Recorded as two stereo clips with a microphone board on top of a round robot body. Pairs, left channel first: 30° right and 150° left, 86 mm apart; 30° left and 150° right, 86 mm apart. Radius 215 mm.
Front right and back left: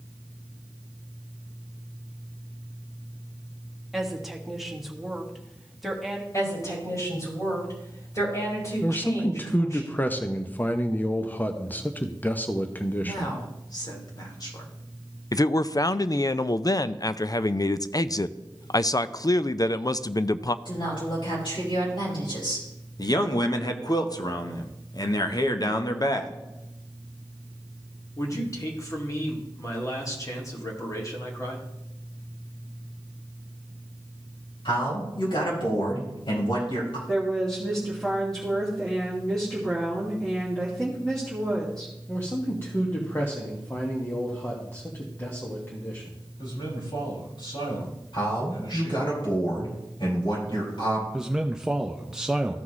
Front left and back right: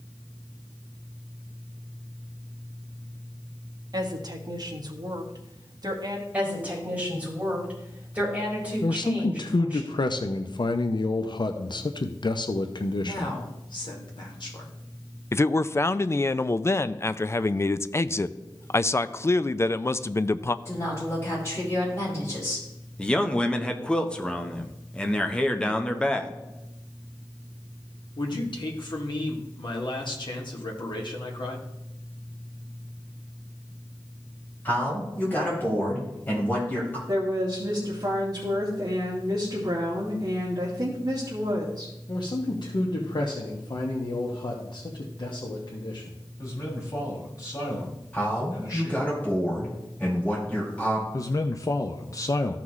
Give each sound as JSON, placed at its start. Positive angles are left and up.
{"t": 3.9, "sound": "a woman speaking", "azimuth_deg": -120, "distance_m": 1.8}
{"t": 6.3, "sound": "a woman speaking", "azimuth_deg": -80, "distance_m": 4.5}
{"t": 8.8, "sound": "a man speaking", "azimuth_deg": 35, "distance_m": 0.7}
{"t": 13.0, "sound": "a woman speaking", "azimuth_deg": 10, "distance_m": 2.5}
{"t": 15.3, "sound": "a man speaking", "azimuth_deg": -15, "distance_m": 0.6}
{"t": 20.6, "sound": "a woman speaking", "azimuth_deg": -25, "distance_m": 5.0}
{"t": 23.0, "sound": "a man speaking", "azimuth_deg": -45, "distance_m": 1.1}
{"t": 28.2, "sound": "a man speaking", "azimuth_deg": 15, "distance_m": 2.0}
{"t": 34.6, "sound": "a man speaking", "azimuth_deg": -40, "distance_m": 4.0}
{"t": 37.1, "sound": "a woman speaking", "azimuth_deg": -115, "distance_m": 2.5}
{"t": 42.1, "sound": "a man speaking", "azimuth_deg": 30, "distance_m": 1.6}
{"t": 46.4, "sound": "a man speaking", "azimuth_deg": -20, "distance_m": 6.0}
{"t": 48.1, "sound": "a man speaking", "azimuth_deg": -40, "distance_m": 6.0}
{"t": 51.1, "sound": "a man speaking", "azimuth_deg": 70, "distance_m": 0.6}